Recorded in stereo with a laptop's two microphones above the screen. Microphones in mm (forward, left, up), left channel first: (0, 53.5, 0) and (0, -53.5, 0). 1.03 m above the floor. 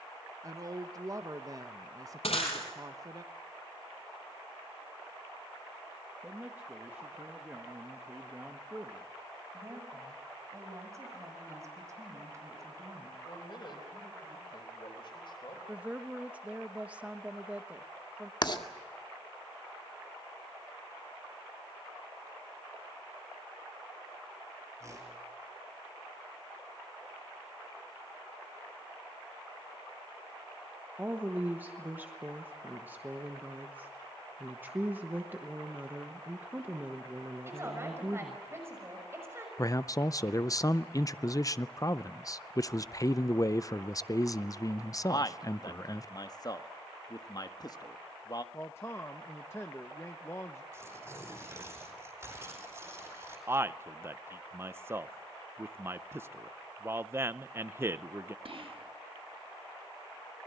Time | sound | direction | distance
0.4 | a woman speaking | 35° right (ahead or behind) | 0.7 m
2.2 | breaking glass | 70° left (ahead or behind) | 6 m
6.2 | a man speaking | 20° right (ahead or behind) | 1.4 m
9.5 | a woman speaking | 30° right (ahead or behind) | 6 m
13.2 | a man speaking | 50° left (ahead or behind) | 4 m
15.7 | a woman speaking | 10° right (ahead or behind) | 1.1 m
18.4 | writing | 45° left (ahead or behind) | 2.0 m
24.8 | a whoosh | 30° right (ahead or behind) | 6.5 m
31.0 | a woman speaking | 15° right (ahead or behind) | 1.2 m
37.5 | a woman speaking | 25° right (ahead or behind) | 6.5 m
39.6 | a man speaking | 35° left (ahead or behind) | 0.5 m
45.1 | a man speaking | 40° left (ahead or behind) | 1.3 m
48.5 | a man speaking | 25° left (ahead or behind) | 0.6 m
50.7 | tearing paper | 30° right (ahead or behind) | 4 m
53.5 | a man speaking | 25° right (ahead or behind) | 0.6 m
58.5 | whispering | 60° right (ahead or behind) | 1.5 m